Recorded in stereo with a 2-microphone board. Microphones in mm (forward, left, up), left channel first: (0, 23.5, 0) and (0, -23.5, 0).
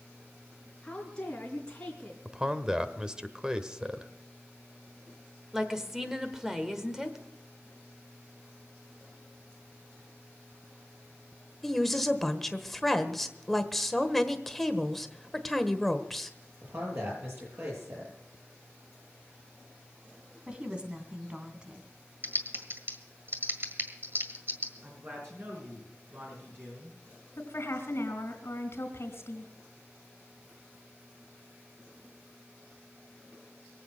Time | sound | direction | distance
0.8 | a woman speaking | 15° left (ahead or behind) | 3.5 m
2.2 | a man speaking | 15° right (ahead or behind) | 1.0 m
5.5 | a woman speaking | 10° right (ahead or behind) | 1.5 m
11.6 | a woman speaking | 5° left (ahead or behind) | 1.2 m
16.6 | a man speaking | 55° right (ahead or behind) | 8 m
20.5 | a woman speaking | 20° right (ahead or behind) | 2.5 m
22.2 | typing on a keyboard | 50° right (ahead or behind) | 1.7 m
24.8 | a man speaking | 50° right (ahead or behind) | 5.5 m
27.4 | a woman speaking | 60° left (ahead or behind) | 3.5 m